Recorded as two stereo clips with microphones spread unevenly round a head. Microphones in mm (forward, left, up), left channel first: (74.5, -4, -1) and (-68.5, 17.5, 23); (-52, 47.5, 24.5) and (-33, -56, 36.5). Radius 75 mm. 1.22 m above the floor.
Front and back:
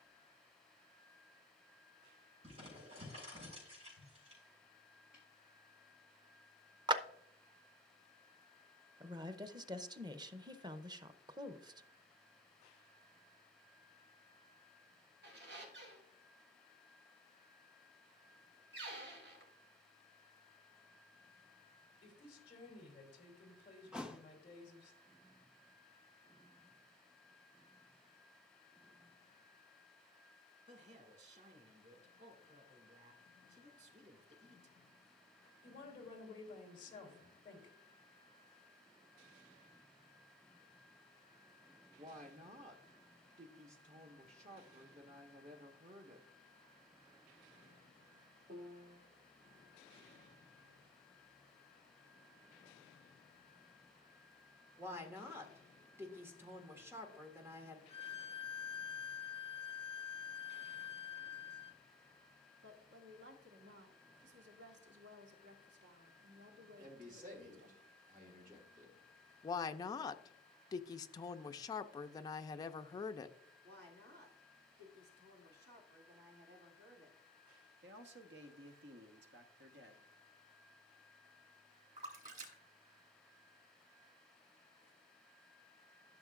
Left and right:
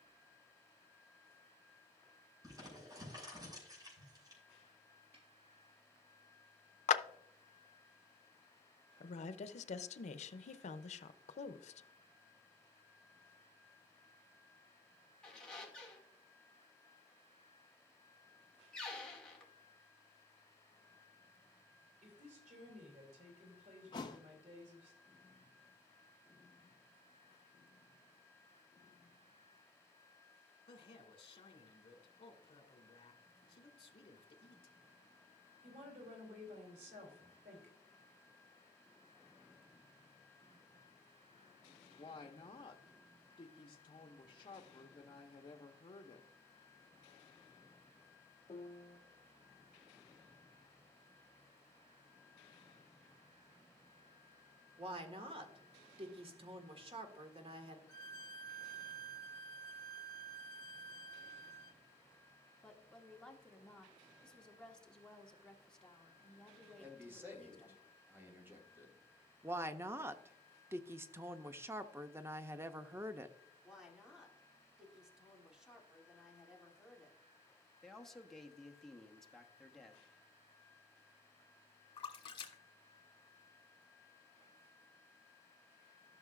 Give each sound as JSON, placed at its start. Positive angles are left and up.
{"t": 2.4, "sound": "crumpling", "azimuth_deg": -135, "distance_m": 5.5}
{"t": 5.1, "sound": "a snare drum", "azimuth_deg": -110, "distance_m": 4.0}
{"t": 6.9, "sound": "a clap", "azimuth_deg": 110, "distance_m": 0.5}
{"t": 9.0, "sound": "a woman speaking", "azimuth_deg": 105, "distance_m": 0.6}
{"t": 15.2, "sound": "a squeak", "azimuth_deg": 180, "distance_m": 2.0}
{"t": 22.0, "sound": "a woman speaking", "azimuth_deg": -65, "distance_m": 3.0}
{"t": 23.9, "sound": "a thud", "azimuth_deg": 110, "distance_m": 0.5}
{"t": 30.7, "sound": "a man speaking", "azimuth_deg": 125, "distance_m": 2.0}
{"t": 35.6, "sound": "a woman speaking", "azimuth_deg": -65, "distance_m": 3.0}
{"t": 42.0, "sound": "a woman speaking", "azimuth_deg": 130, "distance_m": 0.8}
{"t": 48.5, "sound": "a piano", "azimuth_deg": 145, "distance_m": 0.7}
{"t": 54.8, "sound": "a woman speaking", "azimuth_deg": -110, "distance_m": 1.7}
{"t": 57.9, "sound": "a violin", "azimuth_deg": 150, "distance_m": 1.0}
{"t": 62.6, "sound": "a woman speaking", "azimuth_deg": 180, "distance_m": 1.5}
{"t": 66.8, "sound": "a man speaking", "azimuth_deg": -150, "distance_m": 3.0}
{"t": 69.4, "sound": "a woman speaking", "azimuth_deg": -20, "distance_m": 0.5}
{"t": 73.6, "sound": "a woman speaking", "azimuth_deg": -165, "distance_m": 2.5}
{"t": 77.8, "sound": "a man speaking", "azimuth_deg": -175, "distance_m": 1.2}
{"t": 82.0, "sound": "a splash", "azimuth_deg": 135, "distance_m": 2.0}